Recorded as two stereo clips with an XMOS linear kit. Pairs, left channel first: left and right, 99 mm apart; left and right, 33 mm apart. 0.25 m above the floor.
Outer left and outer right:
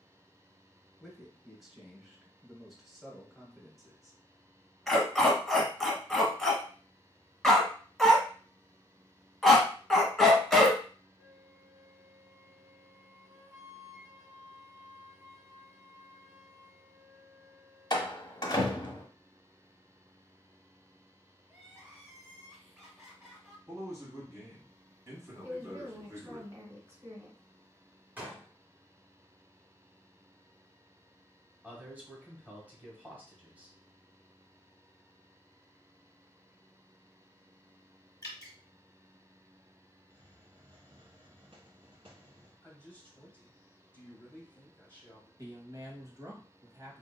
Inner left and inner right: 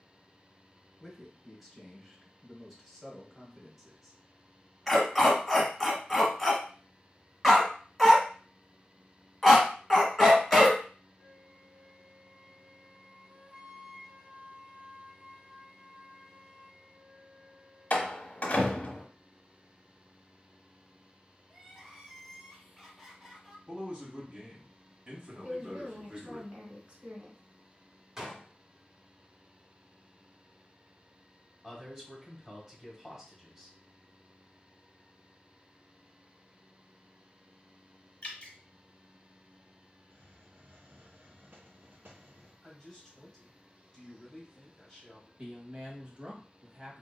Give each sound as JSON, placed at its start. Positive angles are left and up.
{"t": 1.0, "sound": "a man speaking", "side_deg": 0, "distance_m": 1.3}
{"t": 4.9, "sound": "a dog barking", "side_deg": 0, "distance_m": 1.3}
{"t": 11.2, "sound": "a flute", "side_deg": -25, "distance_m": 2.0}
{"t": 17.9, "sound": "a door slam", "side_deg": 40, "distance_m": 1.0}
{"t": 21.5, "sound": "crying", "side_deg": -5, "distance_m": 1.4}
{"t": 23.7, "sound": "a man speaking", "side_deg": -25, "distance_m": 1.3}
{"t": 25.4, "sound": "a woman speaking", "side_deg": -25, "distance_m": 1.8}
{"t": 28.2, "sound": "a gunshot", "side_deg": -15, "distance_m": 1.4}
{"t": 31.6, "sound": "a man speaking", "side_deg": -15, "distance_m": 1.7}
{"t": 38.2, "sound": "dripping", "side_deg": 25, "distance_m": 1.4}
{"t": 40.1, "sound": "a hiss", "side_deg": -60, "distance_m": 1.4}
{"t": 42.6, "sound": "a man speaking", "side_deg": 15, "distance_m": 1.6}
{"t": 45.4, "sound": "a man speaking", "side_deg": -35, "distance_m": 1.3}